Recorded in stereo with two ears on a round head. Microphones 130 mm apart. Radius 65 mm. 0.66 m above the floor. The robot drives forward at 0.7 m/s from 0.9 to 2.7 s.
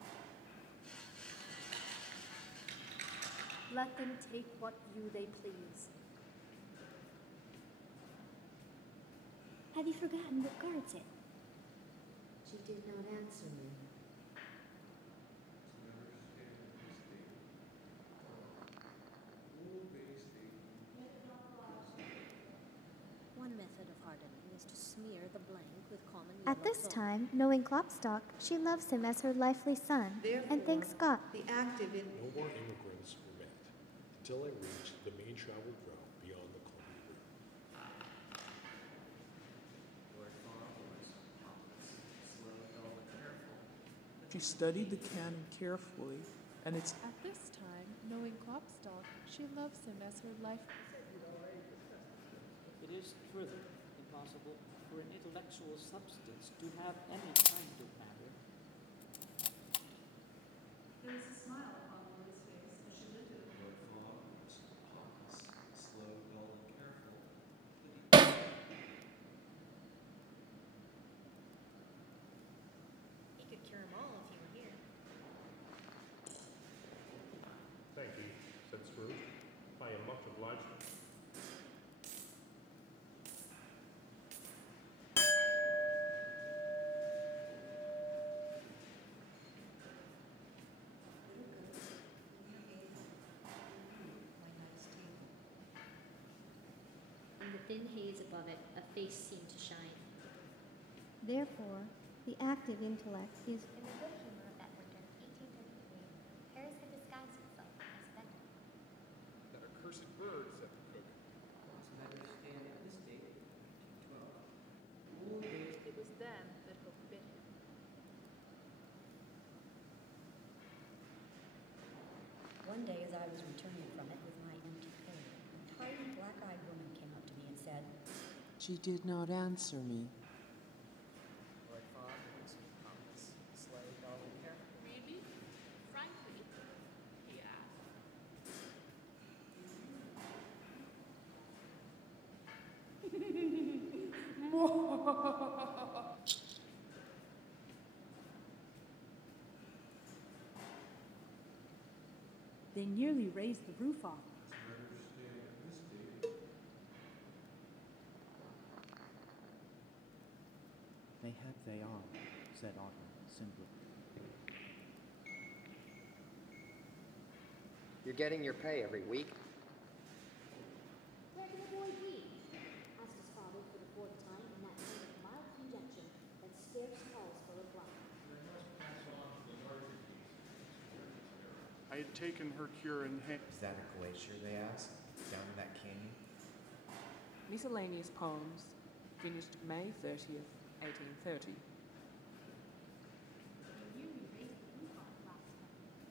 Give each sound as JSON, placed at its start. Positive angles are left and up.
{"t": 1.3, "sound": "typing on a keyboard", "side_deg": -50, "distance_m": 6.5}
{"t": 3.7, "sound": "a woman speaking", "side_deg": 15, "distance_m": 1.3}
{"t": 9.7, "sound": "a woman speaking", "side_deg": -45, "distance_m": 0.8}
{"t": 12.4, "sound": "a woman speaking", "side_deg": -70, "distance_m": 2.0}
{"t": 15.6, "sound": "a man speaking", "side_deg": 80, "distance_m": 9.5}
{"t": 20.9, "sound": "a woman speaking", "side_deg": 25, "distance_m": 9.0}
{"t": 23.4, "sound": "a woman speaking", "side_deg": -25, "distance_m": 1.1}
{"t": 26.5, "sound": "a woman speaking", "side_deg": 20, "distance_m": 0.6}
{"t": 30.2, "sound": "a woman speaking", "side_deg": -60, "distance_m": 2.5}
{"t": 32.1, "sound": "a man speaking", "side_deg": 50, "distance_m": 2.0}
{"t": 37.7, "sound": "a squeak", "side_deg": 10, "distance_m": 5.5}
{"t": 40.1, "sound": "a man speaking", "side_deg": 15, "distance_m": 7.5}
{"t": 44.3, "sound": "a woman speaking", "side_deg": 20, "distance_m": 0.8}
{"t": 47.0, "sound": "a woman speaking", "side_deg": -40, "distance_m": 0.9}
{"t": 50.8, "sound": "a man speaking", "side_deg": 70, "distance_m": 3.0}
{"t": 52.8, "sound": "a man speaking", "side_deg": 30, "distance_m": 1.8}
{"t": 57.4, "sound": "a camera shutter", "side_deg": 35, "distance_m": 0.6}
{"t": 61.0, "sound": "a woman speaking", "side_deg": 15, "distance_m": 8.5}
{"t": 63.5, "sound": "a man speaking", "side_deg": 55, "distance_m": 5.5}
{"t": 68.1, "sound": "hammering", "side_deg": -30, "distance_m": 0.8}
{"t": 73.4, "sound": "a woman speaking", "side_deg": -55, "distance_m": 2.0}
{"t": 76.3, "sound": "footsteps", "side_deg": 45, "distance_m": 8.0}
{"t": 78.0, "sound": "a man speaking", "side_deg": 30, "distance_m": 2.5}
{"t": 80.8, "sound": "a dropped coin", "side_deg": -55, "distance_m": 5.0}
{"t": 85.2, "sound": "a clink", "side_deg": 15, "distance_m": 0.7}
{"t": 91.2, "sound": "a woman speaking", "side_deg": -45, "distance_m": 5.5}
{"t": 97.4, "sound": "a woman speaking", "side_deg": -65, "distance_m": 1.5}
{"t": 101.2, "sound": "a woman speaking", "side_deg": 30, "distance_m": 0.8}
{"t": 103.8, "sound": "a woman speaking", "side_deg": -5, "distance_m": 3.5}
{"t": 109.5, "sound": "a man speaking", "side_deg": 65, "distance_m": 2.5}
{"t": 111.8, "sound": "a man speaking", "side_deg": -50, "distance_m": 8.0}
{"t": 115.8, "sound": "a woman speaking", "side_deg": -5, "distance_m": 1.8}
{"t": 122.6, "sound": "a woman speaking", "side_deg": -40, "distance_m": 3.0}
{"t": 128.6, "sound": "a woman speaking", "side_deg": 30, "distance_m": 0.6}
{"t": 131.7, "sound": "a man speaking", "side_deg": -25, "distance_m": 2.5}
{"t": 134.7, "sound": "a woman speaking", "side_deg": 65, "distance_m": 2.5}
{"t": 139.5, "sound": "a woman speaking", "side_deg": 65, "distance_m": 8.0}
{"t": 143.0, "sound": "laughter", "side_deg": -15, "distance_m": 0.9}
{"t": 146.3, "sound": "a rattle", "side_deg": -35, "distance_m": 0.6}
{"t": 152.8, "sound": "a woman speaking", "side_deg": 15, "distance_m": 0.9}
{"t": 154.4, "sound": "a man speaking", "side_deg": -20, "distance_m": 7.0}
{"t": 156.2, "sound": "a cowbell", "side_deg": -5, "distance_m": 1.2}
{"t": 161.2, "sound": "a man speaking", "side_deg": 35, "distance_m": 0.7}
{"t": 163.8, "sound": "a microwave", "side_deg": 75, "distance_m": 8.5}
{"t": 168.1, "sound": "a man speaking", "side_deg": 10, "distance_m": 1.1}
{"t": 171.3, "sound": "a woman speaking", "side_deg": 25, "distance_m": 2.5}
{"t": 178.2, "sound": "a man speaking", "side_deg": 30, "distance_m": 7.5}
{"t": 181.9, "sound": "a man speaking", "side_deg": 5, "distance_m": 1.3}
{"t": 183.5, "sound": "a man speaking", "side_deg": -45, "distance_m": 2.5}
{"t": 187.5, "sound": "a woman speaking", "side_deg": 25, "distance_m": 0.8}
{"t": 193.7, "sound": "a woman speaking", "side_deg": 5, "distance_m": 5.0}